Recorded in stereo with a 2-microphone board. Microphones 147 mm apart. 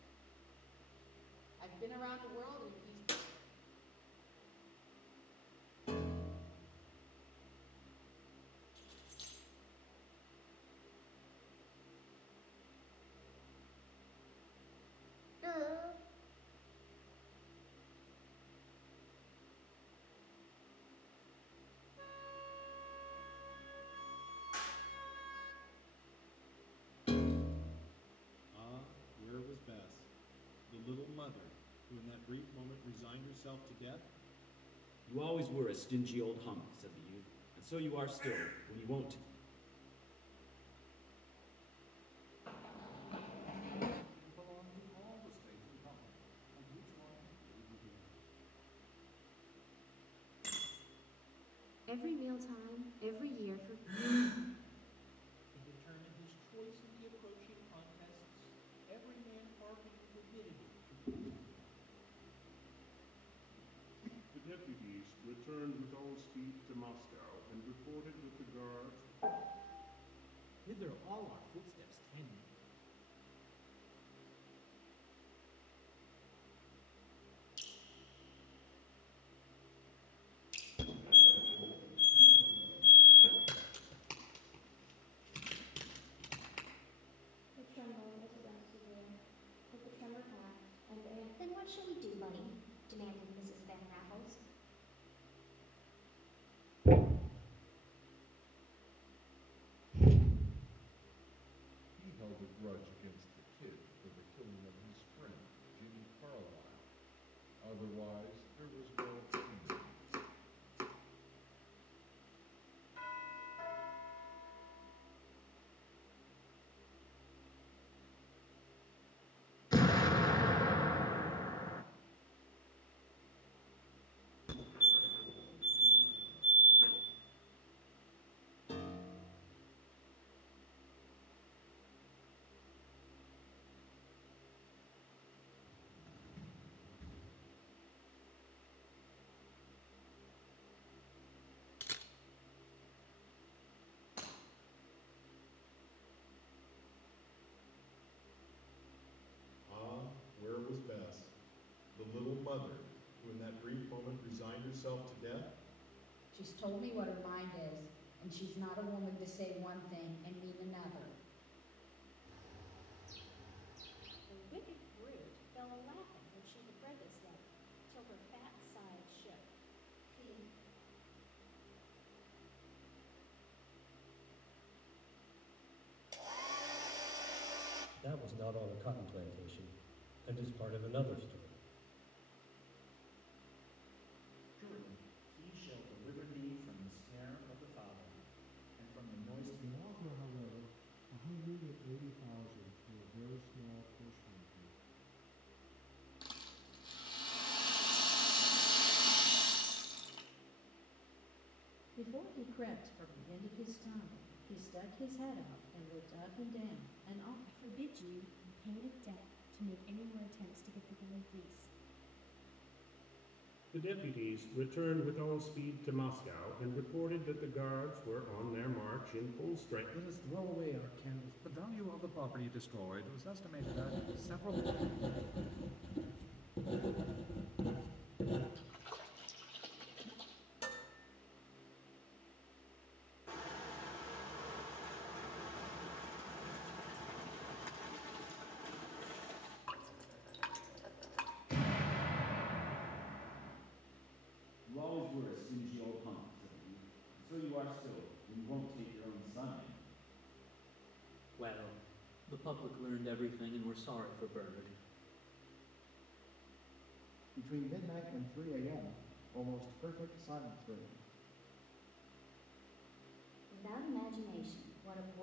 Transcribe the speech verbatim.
I've been around the world and he's Where was Bess, the little mother, who in that brief moment resigned herself to death? You always were a stingy old hunk, said the youth, and so you are still, when you won't. You belong to all the states and companies, and which one will you be? Every mealtime, every year for... To determine his choice in the approaching contests, every man bargaining for divinity to contend with. The deputies returned with all speed to Moscow and reported with the guards. Hither all our footsteps tend. The trembling was again severe, but the tremor passed, and they... Then what shall we do, Bunny? Demanded Missus Van Raffles. He held a grudge against the kid for the killing of his friend, Jimmy Carlisle. Otherwise, there was no enmity. Ah, where was Bess, the little mother, who in that brief moment resigned herself to death? She's told me what her mind is, and she's not a woman to say one thing and mean another. The wicked brute fell a-laughing when she had read this letter, till her fat sides shook. Pig. That was not on a cotton plantation, and is part of another story. Surely he shall deliver thee from the snare of the fowler, and from the noisome... The author, however, one hundred eighty thousand for a very small pushmaker. Before he crept from the end of his tunnel, he stuck his head out and looked up and down and off. I forbid you, on pain of death, to make any more attempts to get the Golden Fleece. The deputies returned with all speed to Moscow and reported that the guards were on their march in full strength. Let us throw away our candles. The value of the property destroyed was estimated at several... You always were a stingy old hunk, said the youth, and so you are still, when you won't take your own son in. Well, the public learned everything and were sorry for Bird. Between midnight and three a m, almost perfect silence reigned. Without imagination, what a poor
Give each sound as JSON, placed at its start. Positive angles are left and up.
{"t": 1.6, "sound": "a woman speaking", "side_deg": 35, "distance_m": 5.5}
{"t": 3.1, "sound": "a clap", "side_deg": 40, "distance_m": 1.4}
{"t": 5.9, "sound": "a piano", "side_deg": 40, "distance_m": 1.9}
{"t": 8.8, "sound": "keys jangling", "side_deg": 40, "distance_m": 4.5}
{"t": 15.4, "sound": "a child speaking", "side_deg": -20, "distance_m": 0.8}
{"t": 22.0, "sound": "a flute", "side_deg": -45, "distance_m": 1.4}
{"t": 24.5, "sound": "a clap", "side_deg": 25, "distance_m": 7.0}
{"t": 27.1, "sound": "a piano", "side_deg": 45, "distance_m": 0.7}
{"t": 28.5, "sound": "a man speaking", "side_deg": 40, "distance_m": 1.6}
{"t": 35.1, "sound": "a man speaking", "side_deg": 45, "distance_m": 1.9}
{"t": 38.2, "sound": "a bird", "side_deg": 10, "distance_m": 3.5}
{"t": 42.5, "sound": "running footsteps", "side_deg": 5, "distance_m": 0.9}
{"t": 44.1, "sound": "a man speaking", "side_deg": 15, "distance_m": 6.5}
{"t": 50.4, "sound": "a bicycle bell", "side_deg": 75, "distance_m": 5.0}
{"t": 51.9, "sound": "a woman speaking", "side_deg": -25, "distance_m": 1.3}
{"t": 53.9, "sound": "a gasp", "side_deg": 15, "distance_m": 9.0}
{"t": 55.5, "sound": "a man speaking", "side_deg": 70, "distance_m": 3.5}
{"t": 61.1, "sound": "chewing", "side_deg": 25, "distance_m": 8.0}
{"t": 64.3, "sound": "a man speaking", "side_deg": 5, "distance_m": 3.5}
{"t": 69.2, "sound": "a piano", "side_deg": 10, "distance_m": 3.5}
{"t": 70.7, "sound": "a man speaking", "side_deg": -30, "distance_m": 2.0}
{"t": 77.6, "sound": "dripping", "side_deg": 70, "distance_m": 3.5}
{"t": 80.8, "sound": "a fire alarm", "side_deg": -35, "distance_m": 4.0}
{"t": 83.5, "sound": "a crack", "side_deg": 60, "distance_m": 3.0}
{"t": 87.6, "sound": "a woman speaking", "side_deg": 30, "distance_m": 6.5}
{"t": 91.4, "sound": "a woman speaking", "side_deg": 60, "distance_m": 6.0}
{"t": 96.8, "sound": "a thud", "side_deg": -70, "distance_m": 0.6}
{"t": 102.0, "sound": "a man speaking", "side_deg": -35, "distance_m": 2.5}
{"t": 109.0, "sound": "chopping", "side_deg": -20, "distance_m": 1.0}
{"t": 113.0, "sound": "a doorbell", "side_deg": 65, "distance_m": 9.0}
{"t": 119.7, "sound": "an explosion", "side_deg": 30, "distance_m": 0.7}
{"t": 124.5, "sound": "a fire alarm", "side_deg": 20, "distance_m": 2.0}
{"t": 128.7, "sound": "a piano", "side_deg": 45, "distance_m": 2.0}
{"t": 135.7, "sound": "a cupboard door", "side_deg": 15, "distance_m": 9.5}
{"t": 141.8, "sound": "a camera shutter", "side_deg": 15, "distance_m": 0.5}
{"t": 144.2, "sound": "breaking glass", "side_deg": 55, "distance_m": 8.0}
{"t": 149.7, "sound": "a man speaking", "side_deg": 70, "distance_m": 5.0}
{"t": 156.3, "sound": "a woman speaking", "side_deg": 65, "distance_m": 5.5}
{"t": 162.2, "sound": "a bird", "side_deg": -20, "distance_m": 2.5}
{"t": 164.3, "sound": "a woman speaking", "side_deg": 65, "distance_m": 3.5}
{"t": 170.1, "sound": "a woman speaking", "side_deg": 75, "distance_m": 8.5}
{"t": 176.1, "sound": "a hair dryer", "side_deg": -25, "distance_m": 1.4}
{"t": 178.0, "sound": "a man speaking", "side_deg": -40, "distance_m": 3.5}
{"t": 184.6, "sound": "a man speaking", "side_deg": 10, "distance_m": 5.5}
{"t": 189.6, "sound": "a man speaking", "side_deg": -55, "distance_m": 2.5}
{"t": 196.2, "sound": "a rattle", "side_deg": 30, "distance_m": 1.3}
{"t": 202.0, "sound": "a woman speaking", "side_deg": 60, "distance_m": 4.5}
{"t": 207.5, "sound": "a woman speaking", "side_deg": -45, "distance_m": 2.0}
{"t": 213.7, "sound": "a man speaking", "side_deg": 50, "distance_m": 1.9}
{"t": 219.9, "sound": "a man speaking", "side_deg": 25, "distance_m": 2.0}
{"t": 221.4, "sound": "a man speaking", "side_deg": 5, "distance_m": 1.3}
{"t": 223.6, "sound": "writing", "side_deg": 45, "distance_m": 4.5}
{"t": 228.6, "sound": "a splash", "side_deg": 15, "distance_m": 2.0}
{"t": 230.6, "sound": "dishes clattering", "side_deg": 45, "distance_m": 1.7}
{"t": 233.3, "sound": "crushing", "side_deg": 15, "distance_m": 4.0}
{"t": 239.7, "sound": "dripping", "side_deg": 10, "distance_m": 1.2}
{"t": 241.5, "sound": "an explosion", "side_deg": 85, "distance_m": 5.0}
{"t": 244.7, "sound": "a man speaking", "side_deg": 75, "distance_m": 4.5}
{"t": 251.4, "sound": "a man speaking", "side_deg": 40, "distance_m": 4.5}
{"t": 257.4, "sound": "a man speaking", "side_deg": 5, "distance_m": 3.5}
{"t": 263.5, "sound": "a woman speaking", "side_deg": 40, "distance_m": 9.5}